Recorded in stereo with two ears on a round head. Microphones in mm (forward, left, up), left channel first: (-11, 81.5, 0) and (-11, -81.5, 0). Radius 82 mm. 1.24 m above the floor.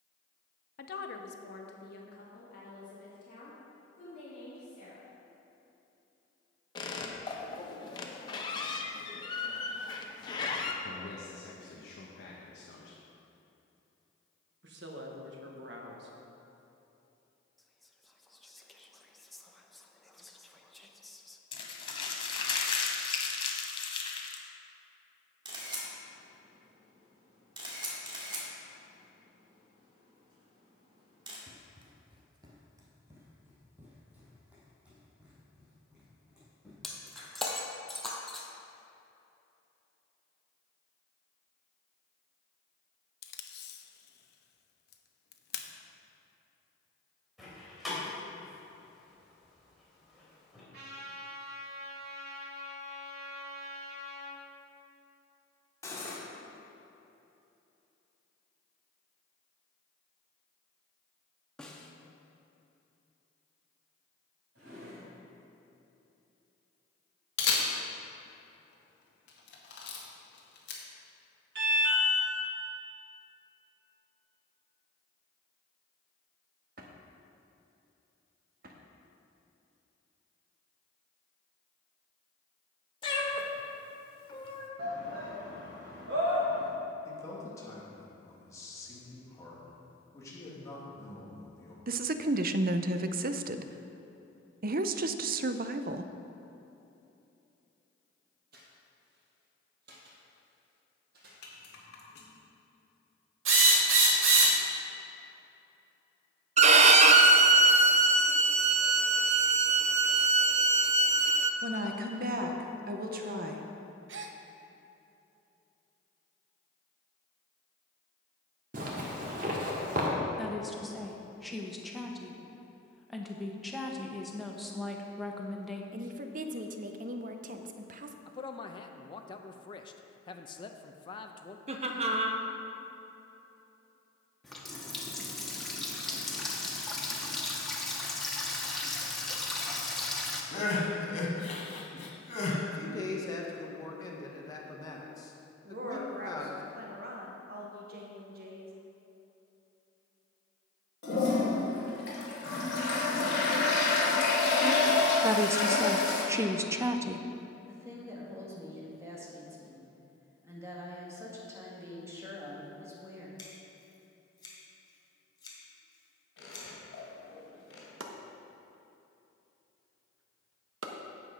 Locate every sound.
0.8 s a woman speaking: 50° left (ahead or behind), 0.7 m; by 5.1 s 40° left (ahead or behind), 3.5 m
6.8 s a squeak: 25° left (ahead or behind), 0.7 m
10.8 s a man speaking: 65° left (ahead or behind), 1.2 m
14.6 s a woman speaking: 65° right (ahead or behind), 1.3 m
17.6 s whispering: centre (ahead or behind), 0.9 m
21.5 s crumpling: 30° left (ahead or behind), 1.2 m
25.4 s a camera shutter: 25° right (ahead or behind), 2 m
31.5 s running footsteps: 30° right (ahead or behind), 1.4 m; by 36.7 s 5° right (ahead or behind), 6 m
36.8 s breaking glass: centre (ahead or behind), 1.6 m
43.2 s tape being pulled: 60° left (ahead or behind), 0.8 m
47.4 s a door slam: centre (ahead or behind), 3.5 m
50.7 s a trumpet: 55° right (ahead or behind), 2.5 m
55.8 s cutlery clinking: 15° left (ahead or behind), 1.7 m
61.6 s a snare drum: 5° left (ahead or behind), 0.8 m
64.5 s a drawer: 80° right, 3 m
67.4 s a camera shutter: 70° left (ahead or behind), 1.8 m
71.5 s an alarm: 70° right (ahead or behind), 3.5 m
76.8 s a drawer: 50° right (ahead or behind), 1.0 m
83.0 s a cat meowing: 30° left (ahead or behind), 1.1 m
84.8 s a shout: 65° right (ahead or behind), 1.3 m
87.0 s a man speaking: 15° left (ahead or behind), 2.5 m
91.9 s a woman speaking: 55° right (ahead or behind), 0.5 m
98.5 s footsteps: 55° right (ahead or behind), 2.5 m; by 101.3 s 60° right (ahead or behind), 3 m
101.4 s a rattle: 65° left (ahead or behind), 1.7 m
103.5 s a drill: 75° right (ahead or behind), 1.9 m
106.6 s a violin: 40° right (ahead or behind), 0.5 m
111.6 s a woman speaking: 55° right (ahead or behind), 0.9 m
114.1 s a gasp: 70° right (ahead or behind), 0.7 m
118.7 s a zipper: 45° right (ahead or behind), 1.4 m
120.4 s a woman speaking: centre (ahead or behind), 1.0 m
125.9 s a woman speaking: 45° right (ahead or behind), 0.6 m
128.2 s a man speaking: 25° left (ahead or behind), 0.5 m
131.7 s laughter: 35° right (ahead or behind), 1.0 m
134.4 s a running tap: centre (ahead or behind), 1.1 m
140.5 s crying: 40° left (ahead or behind), 1.5 m
142.7 s a man speaking: 20° left (ahead or behind), 1.2 m
145.7 s a woman speaking: 55° right (ahead or behind), 1.0 m
151.0 s a toilet flushing: 65° left (ahead or behind), 2.5 m
155.2 s a woman speaking: 15° right (ahead or behind), 0.5 m
157.7 s a woman speaking: 15° right (ahead or behind), 2.0 m
163.4 s scissors: 25° left (ahead or behind), 2 m
166.4 s a squeak: 75° left (ahead or behind), 3 m
168.0 s chopping: 75° right (ahead or behind), 1.0 m